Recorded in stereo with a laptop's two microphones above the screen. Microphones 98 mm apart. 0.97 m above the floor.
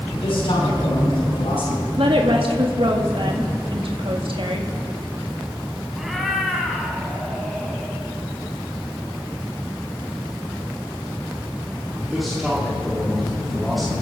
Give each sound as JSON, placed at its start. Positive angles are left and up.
{"t": 0.1, "sound": "a man speaking", "side_deg": 65, "distance_m": 7.5}
{"t": 2.0, "sound": "a woman speaking", "side_deg": -65, "distance_m": 1.6}
{"t": 6.0, "sound": "a cat meowing", "side_deg": 0, "distance_m": 1.9}
{"t": 12.0, "sound": "a man speaking", "side_deg": 0, "distance_m": 3.0}